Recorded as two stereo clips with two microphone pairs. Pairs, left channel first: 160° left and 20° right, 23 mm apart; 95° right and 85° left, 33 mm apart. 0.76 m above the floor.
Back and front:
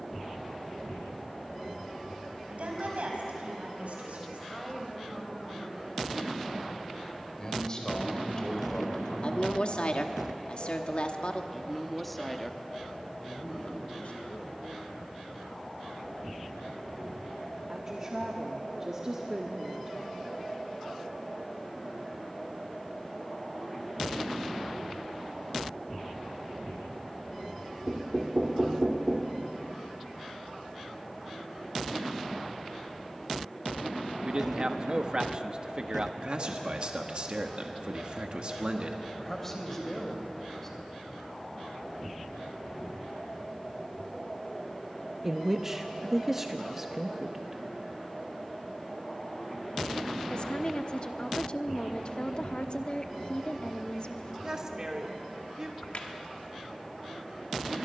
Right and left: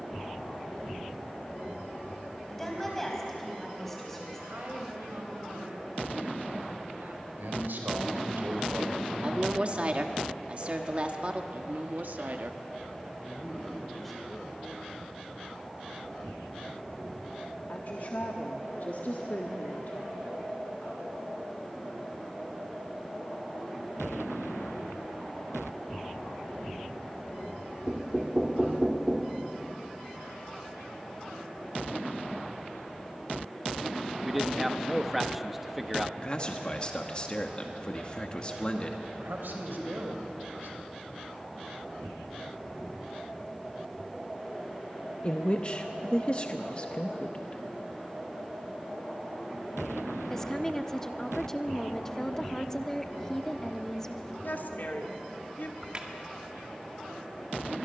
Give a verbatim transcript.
Done my best to keep my boosters as high as a power can. And install inventory button. I've no more cider. I served the last bottle. I've no more cider. After travel, just as Springfield. We didn't have to know fractions to figure out. Passersby stopped to stare at them, for the effect was splendid. Perhaps he was ill. In which the history is concluded. His coming at such an opportune moment filled the hearts of their heathen enemies with... Yes, Mary. You...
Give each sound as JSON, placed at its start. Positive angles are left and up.
{"t": 2.5, "sound": "a woman speaking", "azimuth_deg": -10, "distance_m": 5.0}
{"t": 4.5, "sound": "a woman speaking", "azimuth_deg": 70, "distance_m": 4.0}
{"t": 7.4, "sound": "a man speaking", "azimuth_deg": 100, "distance_m": 4.0}
{"t": 9.2, "sound": "a woman speaking", "azimuth_deg": 140, "distance_m": 1.6}
{"t": 11.5, "sound": "a woman speaking", "azimuth_deg": 75, "distance_m": 1.1}
{"t": 13.2, "sound": "a man speaking", "azimuth_deg": -175, "distance_m": 3.0}
{"t": 17.7, "sound": "a woman speaking", "azimuth_deg": -85, "distance_m": 1.4}
{"t": 27.9, "sound": "knocking", "azimuth_deg": 25, "distance_m": 1.8}
{"t": 34.2, "sound": "a man speaking", "azimuth_deg": 5, "distance_m": 1.2}
{"t": 36.2, "sound": "a man speaking", "azimuth_deg": -45, "distance_m": 1.5}
{"t": 39.2, "sound": "a man speaking", "azimuth_deg": 85, "distance_m": 3.0}
{"t": 45.2, "sound": "a woman speaking", "azimuth_deg": -90, "distance_m": 0.8}
{"t": 50.3, "sound": "a woman speaking", "azimuth_deg": -160, "distance_m": 1.3}
{"t": 54.4, "sound": "a woman speaking", "azimuth_deg": -80, "distance_m": 2.5}
{"t": 55.8, "sound": "a crack", "azimuth_deg": 145, "distance_m": 1.9}